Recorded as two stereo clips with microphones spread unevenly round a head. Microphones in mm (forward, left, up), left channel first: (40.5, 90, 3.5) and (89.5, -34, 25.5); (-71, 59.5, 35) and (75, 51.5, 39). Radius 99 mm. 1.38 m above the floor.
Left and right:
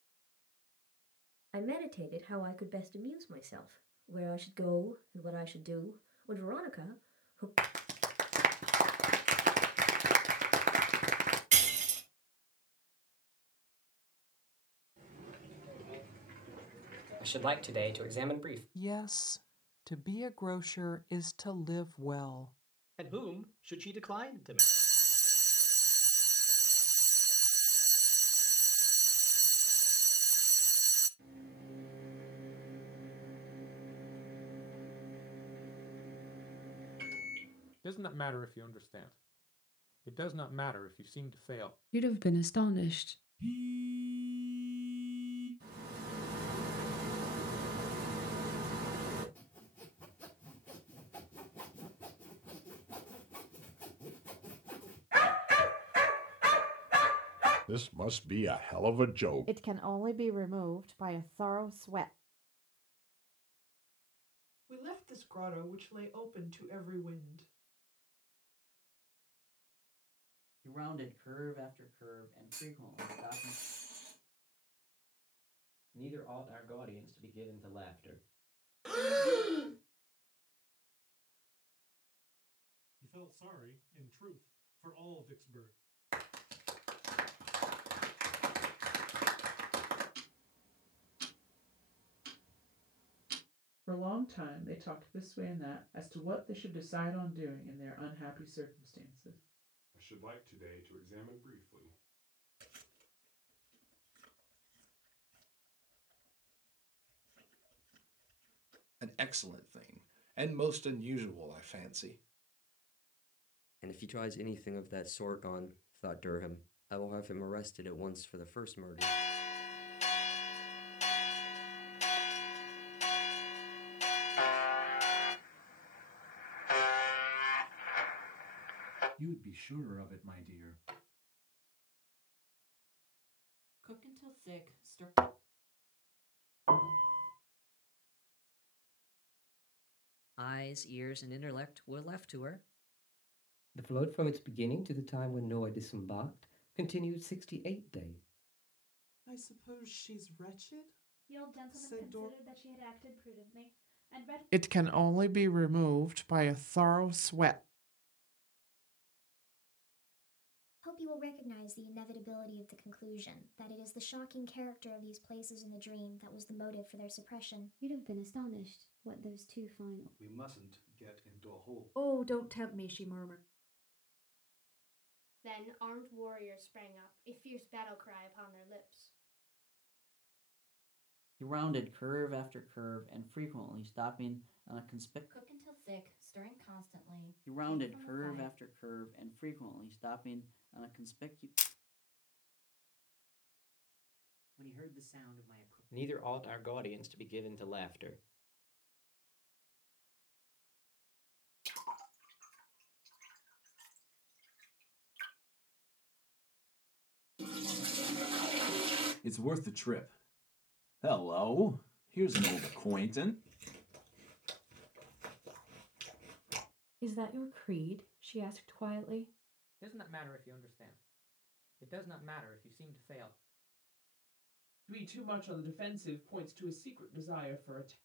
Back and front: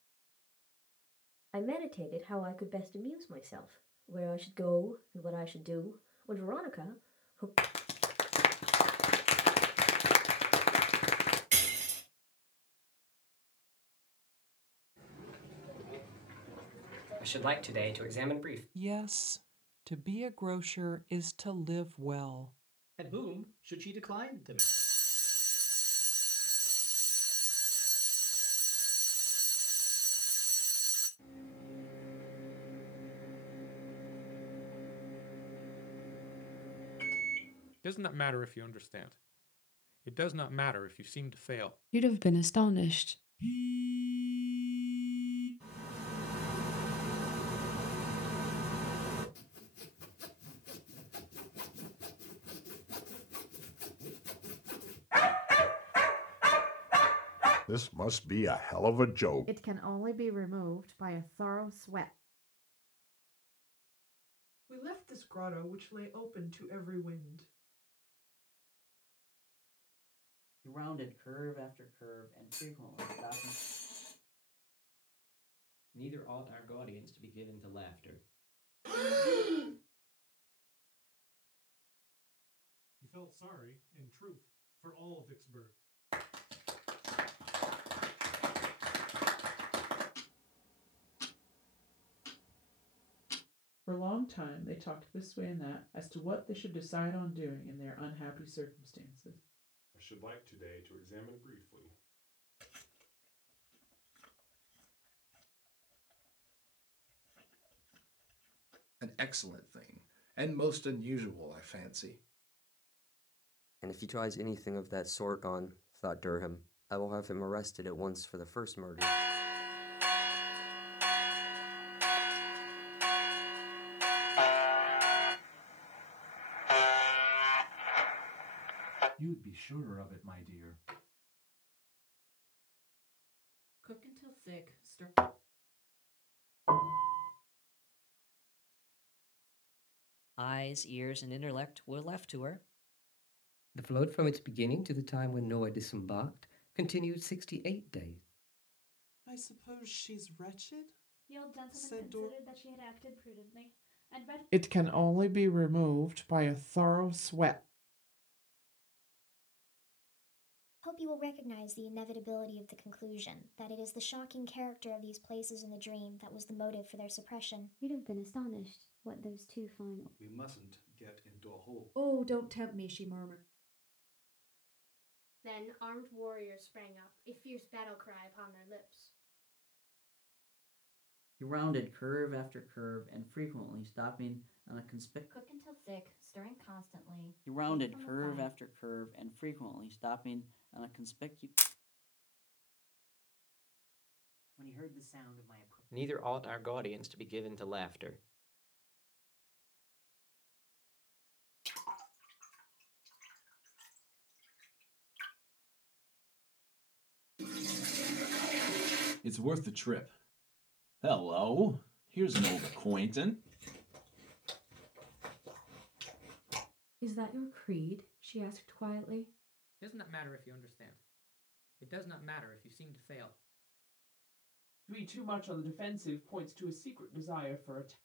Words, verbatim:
I meditated how I could best amuse myself, where I should go and what I should do, when Veronica, who I should like today to examine brief. Yes, to be a grocer is to live well. And whom should she decline to marry? It does not matter if you understand. It does not matter if you seem to fail. You'd have been astonished. This must be a hell of a joke. It can only be removed by a thorough sweat. We left this grotto which lay open to every wind. He rounded curve after curve and frequently stopping. Neither ought our guardians to be given to laughter. He felt sorry, in truth, for all Vicksburg. For a long time, they talked this way and that as to what they should decide on doing in their unhappy circumstances. I should like today to examine briefly. An excellent thing, and most unusual, I fancy. And if he tries anything of that sort on, thought Durham, I will have him arrested at once for the first murder. You'd be sure of it, my dear. Cook until thick, stir. Eyes, ears, and intellect were left to her. The float from its beginning to the time when Noah disembarked continued sixty-eight days. I suppose she's wretched? The old gentleman considered Dor- that she had acted prudently, and read- It can only be removed by a thorough sweat. Hope you will recognize the inevitability of the conclusion, that it is the shocking character of these places in the dream that was the motive for their suppression. You'd have been astonished what those two find. We mustn't get into a hole. Oh, don't tempt me, she murmured. Then armed warriors sprang up, a fierce battle cry upon their lips. He rounded curve after curve and frequently stopping on a conspicuous... Cook until thick, stirring constantly. He rounded curve after curve and frequently stopping on a conspicuous... When he heard the sound of my approach... Neither ought our guardians to be given to laughter. It's worth the trip. Hello, here's an old acquaintance. Is that your creed? She asked quietly. It does not matter if you understand. It does not matter if you seem to fail. To be too much on the defensive points to a secret desire for attack.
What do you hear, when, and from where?
1.5 s a woman speaking: 85° right, 1.6 m
7.6 s a clap: 125° right, 0.7 m
11.5 s breaking glass: 55° right, 1.4 m
15.0 s footsteps: 50° right, 5.5 m; by 18.2 s 75° right, 8.5 m
17.2 s a man speaking: 15° right, 2 m
18.8 s a woman speaking: 50° left, 0.5 m
23.0 s a man speaking: 15° left, 1.8 m
24.6 s a bell: 50° right, 0.5 m
31.2 s a microwave: 105° right, 2 m
37.8 s a man speaking: 170° left, 0.6 m
41.9 s a woman speaking: 140° left, 0.5 m
43.4 s a phone buzzing: 135° right, 2.5 m
45.6 s a rattle: 90° right, 6.5 m
49.4 s sawing: 165° right, 2.5 m
55.1 s a dog barking: 105° right, 3 m
57.7 s a man speaking: 125° right, 0.6 m
59.5 s a woman speaking: 20° right, 0.5 m
64.7 s a woman speaking: 40° right, 4.5 m
70.6 s a man speaking: 105° right, 3.5 m
72.5 s a clunk: 115° right, 2 m
75.9 s a man speaking: 150° right, 2.5 m
78.8 s breathing: 15° left, 2.0 m
83.0 s a man speaking: 50° right, 7 m
86.1 s a clap: 65° right, 2.5 m
90.2 s ticking: 105° right, 1.7 m
93.9 s a woman speaking: 115° right, 1.7 m
99.9 s a man speaking: 115° right, 3 m
102.6 s chewing: 90° right, 8.5 m
109.0 s a man speaking: 35° right, 1.6 m
113.8 s a man speaking: 110° left, 0.7 m
119.0 s a bell: 75° left, 1.1 m
124.4 s a buzzer: 135° left, 1.3 m
129.2 s a man speaking: 80° right, 7.5 m
130.9 s a drawer: 30° right, 3 m
133.8 s a woman speaking: 30° right, 3.5 m
135.2 s a thud: 90° right, 0.7 m
136.7 s a piano: 65° right, 4 m
140.4 s a man speaking: 135° left, 0.7 m
143.8 s a man speaking: 165° left, 1.0 m
149.3 s a woman speaking: 160° left, 1.3 m
151.3 s a woman speaking: 125° right, 2 m
154.5 s a woman speaking: 60° right, 0.6 m
160.8 s a woman speaking: 135° left, 1.3 m
167.8 s a woman speaking: 105° right, 0.8 m
170.2 s a man speaking: 135° right, 3.5 m
171.9 s a woman speaking: 35° left, 1.8 m
175.4 s a woman speaking: 45° right, 2.5 m
181.4 s a man speaking: 25° right, 1.2 m
185.3 s a woman speaking: 85° right, 5 m
187.5 s a man speaking: 135° left, 1.0 m
191.6 s a camera shutter: 100° left, 0.7 m
194.6 s a man speaking: 80° right, 8 m
195.9 s a man speaking: 85° left, 1.3 m
201.7 s a splash: 95° right, 6.5 m
207.4 s a toilet flushing: 20° right, 1.9 m
209.2 s a man speaking: 45° left, 1.3 m
212.3 s chewing: 70° right, 4 m
217.0 s a woman speaking: 25° right, 1.4 m
219.8 s a man speaking: 145° right, 1.5 m
224.9 s a woman speaking: 80° right, 7.5 m